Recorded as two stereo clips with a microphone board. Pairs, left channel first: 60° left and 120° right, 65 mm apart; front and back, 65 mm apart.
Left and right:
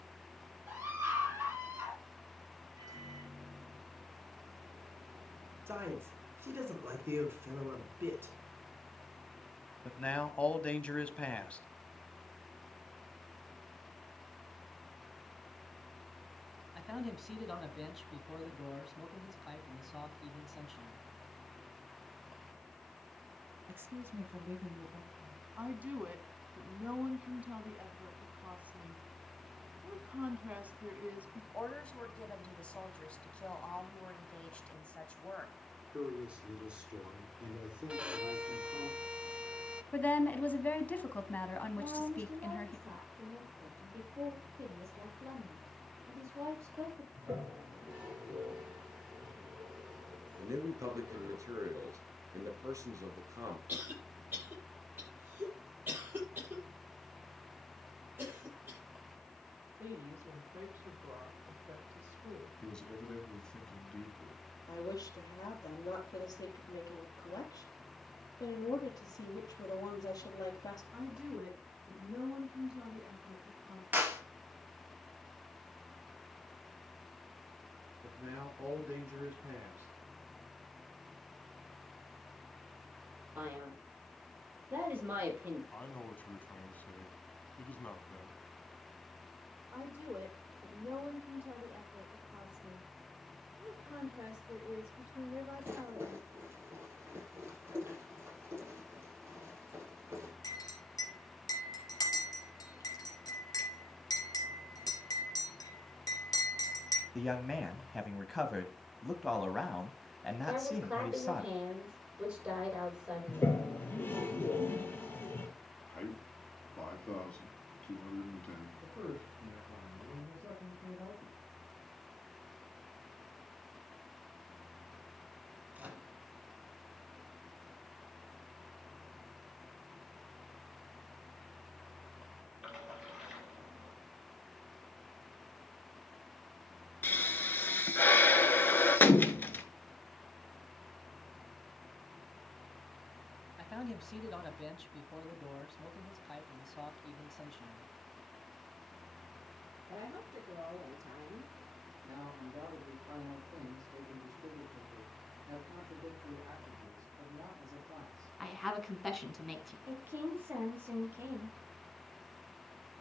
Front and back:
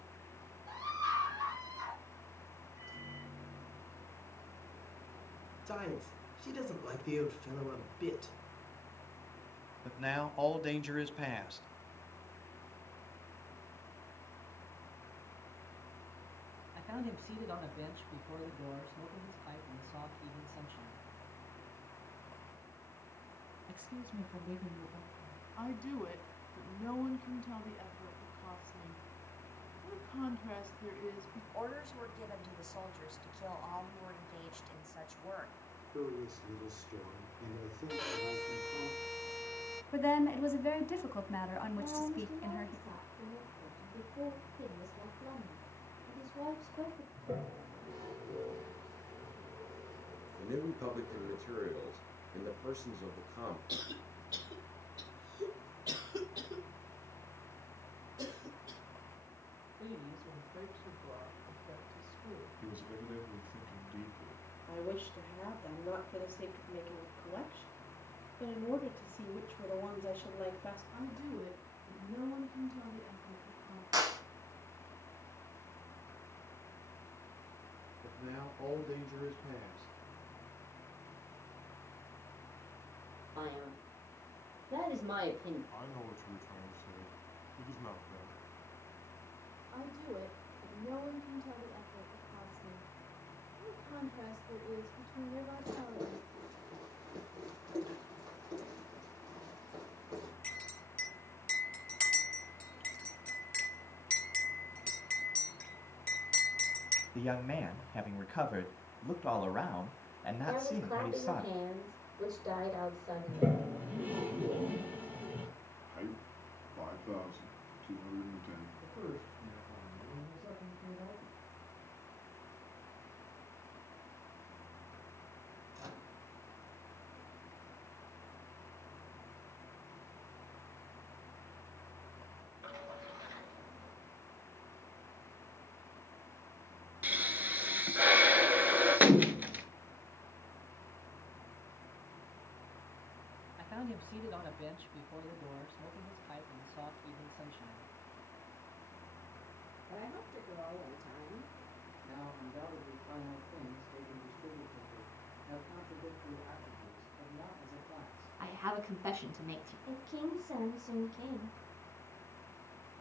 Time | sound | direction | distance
0.7 | a scream | 175° right | 6 m
2.8 | a microwave | 150° right | 7 m
5.7 | a man speaking | 80° right | 2.5 m
9.8 | a man speaking | 105° left | 1.0 m
16.8 | a man speaking | 155° left | 1.4 m
23.7 | a woman speaking | 135° right | 1.1 m
25.6 | a woman speaking | 60° right | 1.4 m
31.5 | a woman speaking | 65° left | 1.4 m
35.9 | a man speaking | 170° left | 8.5 m
37.9 | a violin | 85° right | 0.6 m
39.9 | a woman speaking | 15° left | 1.1 m
41.8 | a woman speaking | 160° right | 5 m
47.1 | a toilet flushing | 170° left | 8.5 m
50.4 | a man speaking | 150° right | 2.5 m
53.7 | a cough | 175° right | 7.5 m
59.8 | a woman speaking | 175° right | 7 m
62.6 | a man speaking | 130° left | 1.8 m
64.7 | a woman speaking | 65° left | 4.5 m
70.9 | a woman speaking | 165° left | 4 m
73.9 | a clap | straight behind | 4 m
78.0 | a man speaking | straight behind | 7 m
83.3 | a man speaking | 175° right | 5 m
85.7 | a man speaking | 10° left | 1.3 m
89.7 | a woman speaking | straight behind | 7.5 m
95.6 | a rattle | 170° right | 7 m
100.4 | a clink | 75° left | 3.5 m
107.2 | a man speaking | 30° right | 1.1 m
110.5 | a woman speaking | 170° left | 8 m
113.3 | a toilet flushing | 120° left | 1.8 m
115.9 | a man speaking | 130° left | 4.5 m
118.8 | a man speaking | 165° left | 4 m
125.7 | a microwave | straight behind | 2.0 m
132.6 | a splash | 160° left | 6 m
137.0 | a pop | 120° left | 1.0 m
143.6 | a man speaking | 145° left | 1.2 m
149.9 | a woman speaking | 140° right | 7.5 m
152.0 | a man speaking | 145° right | 5 m
158.4 | a woman speaking | 150° left | 2 m
159.9 | a woman speaking | 175° right | 4 m